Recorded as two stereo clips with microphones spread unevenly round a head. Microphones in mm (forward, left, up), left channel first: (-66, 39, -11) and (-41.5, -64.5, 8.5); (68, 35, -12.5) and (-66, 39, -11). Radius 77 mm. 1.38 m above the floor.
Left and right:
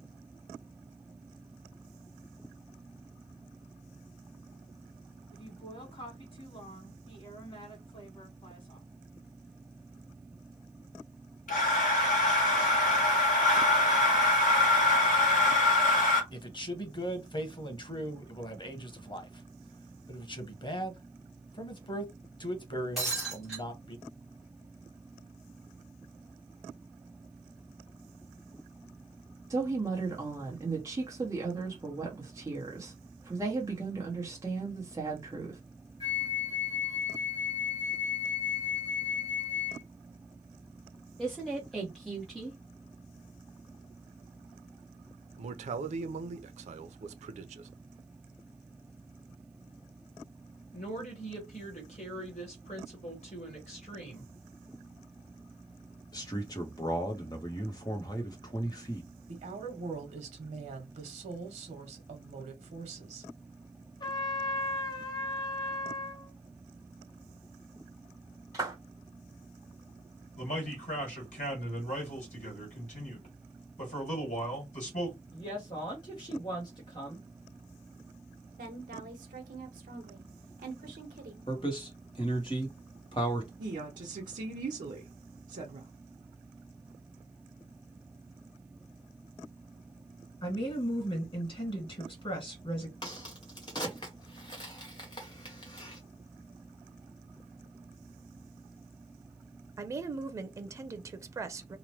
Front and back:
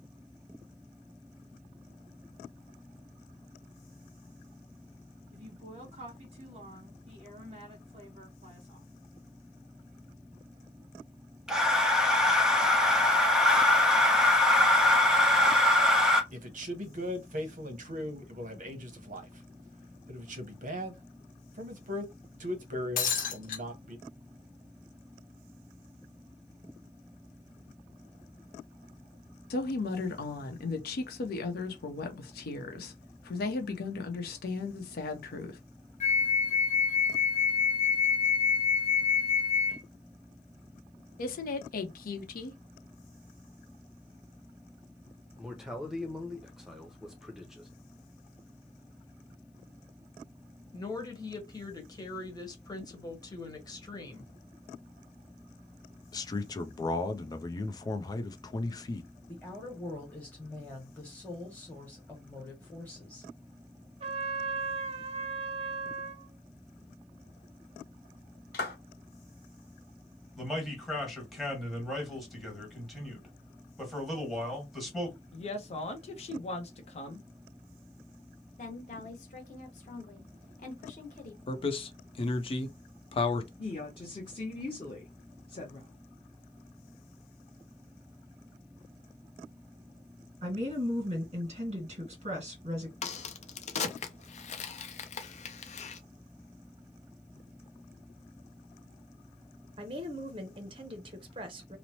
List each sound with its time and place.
5.3 s a woman speaking: 145° left, 1.3 m
11.5 s breathing: 90° left, 0.8 m
16.3 s a man speaking: 150° left, 0.9 m
23.0 s breaking glass: 5° left, 1.0 m
29.5 s a woman speaking: 10° right, 0.8 m
36.0 s a flute: 35° left, 0.8 m
41.2 s a woman speaking: 10° left, 0.7 m
45.4 s a man speaking: 95° right, 0.6 m
50.7 s a woman speaking: 60° left, 1.1 m
56.1 s a man speaking: 55° left, 0.6 m
59.3 s a woman speaking: 80° right, 1.0 m
64.0 s a trumpet: 140° left, 0.7 m
68.5 s a clap: 10° right, 1.2 m
70.4 s a man speaking: 85° left, 1.6 m
75.3 s a woman speaking: 40° left, 0.6 m
78.6 s a woman speaking: 50° right, 1.0 m
81.5 s a man speaking: 45° left, 0.7 m
83.6 s a woman speaking: 65° right, 0.7 m
90.4 s a woman speaking: 140° left, 1.5 m
93.0 s a crack: 35° left, 0.6 m
99.8 s a woman speaking: 130° right, 0.5 m